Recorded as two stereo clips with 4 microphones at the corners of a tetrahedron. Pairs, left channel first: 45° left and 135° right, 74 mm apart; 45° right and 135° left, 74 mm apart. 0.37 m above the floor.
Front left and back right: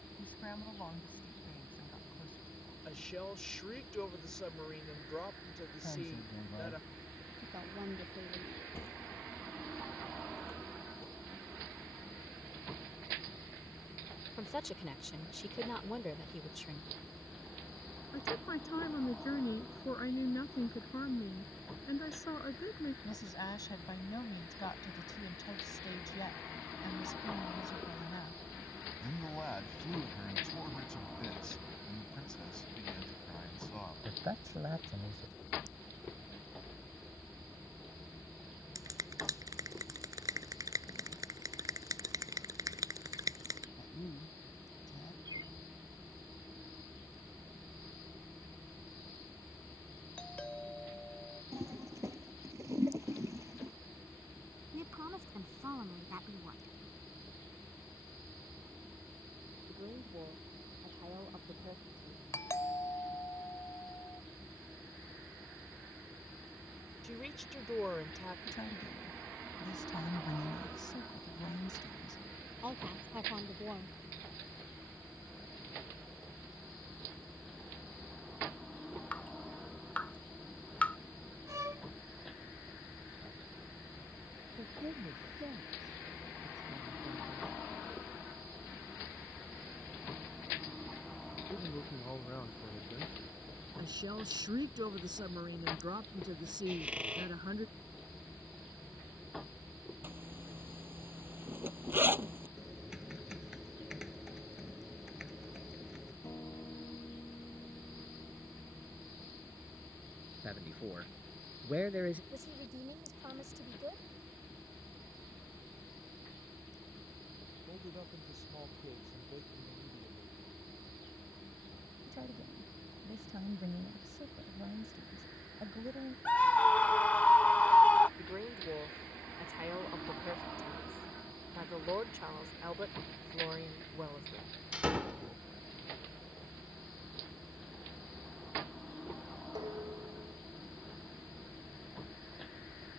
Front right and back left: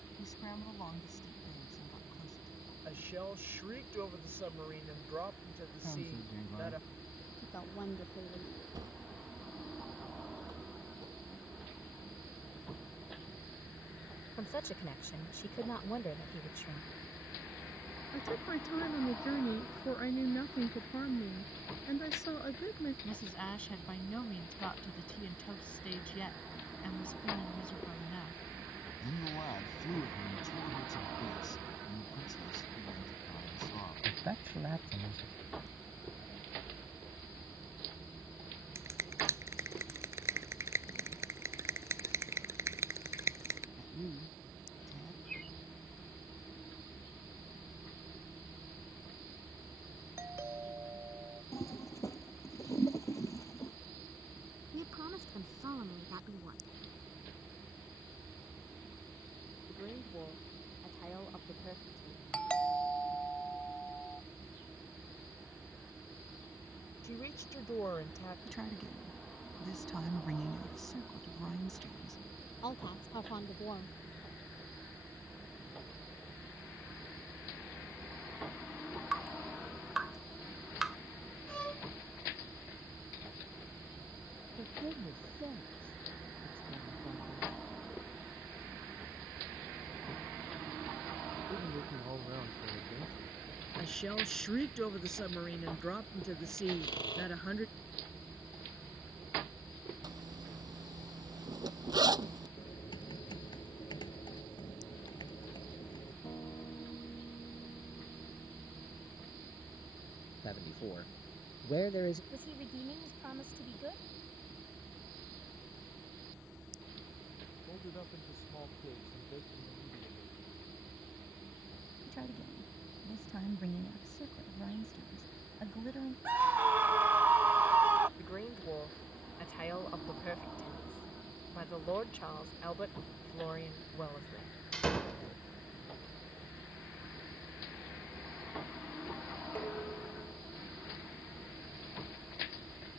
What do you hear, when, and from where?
0.2 s a woman speaking: 20° right
2.9 s a woman speaking: 120° left
5.8 s a man speaking: 20° left
7.4 s a woman speaking: 105° right
8.7 s a sliding door: 100° left
14.4 s a woman speaking: 40° right
18.1 s a woman speaking: straight ahead
23.0 s a woman speaking: 25° left
29.0 s a man speaking: 35° right
34.0 s a man speaking: 170° right
38.8 s a finger snap: 175° right
43.8 s a man speaking: 45° left
45.2 s a bird: 130° right
50.2 s a doorbell: 110° left
51.5 s a toilet flushing: 90° right
54.7 s a woman speaking: 170° left
59.7 s a woman speaking: 140° right
62.3 s a doorbell: 25° left
67.0 s a woman speaking: 45° right
68.5 s a woman speaking: 40° left
72.6 s a woman speaking: 70° right
79.1 s dripping: 60° left
81.5 s a violin: 115° right
84.6 s a woman speaking: 165° right
91.5 s a man speaking: 110° left
93.8 s a woman speaking: 130° right
96.7 s a squeak: 65° right
100.0 s a zipper: 160° left
102.6 s typing on a keyboard: 55° right
106.2 s a guitar: 10° right
110.4 s a man speaking: 65° right
112.3 s a woman speaking: 165° right
117.7 s a man speaking: 100° right
122.1 s a woman speaking: 125° right
126.2 s a scream: 95° left
128.2 s a woman speaking: 105° right
134.7 s a door slam: 100° right
139.6 s dishes clattering: 115° right